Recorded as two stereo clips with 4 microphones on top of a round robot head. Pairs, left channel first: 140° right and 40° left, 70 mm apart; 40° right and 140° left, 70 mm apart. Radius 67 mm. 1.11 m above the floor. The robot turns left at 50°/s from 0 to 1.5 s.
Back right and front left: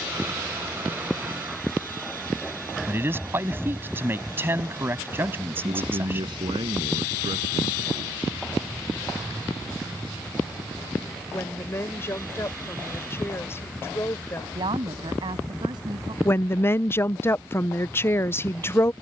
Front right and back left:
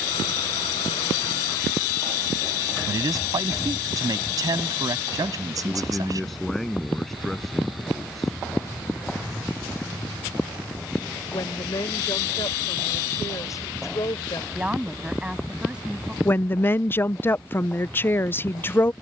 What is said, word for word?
But it is quite a feat to make ten correct judgments in succession. He was in Miss Langmore's dressing room. When the men jumped up from their chairs, he drove them. The onlooker asked the person. When the men jumped up from their chairs, he drove.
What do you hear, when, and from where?
2.9 s a man speaking: 100° left
5.7 s a man speaking: 50° left
11.3 s a woman speaking: 85° right
14.6 s a woman speaking: 65° left
16.2 s a woman speaking: 90° right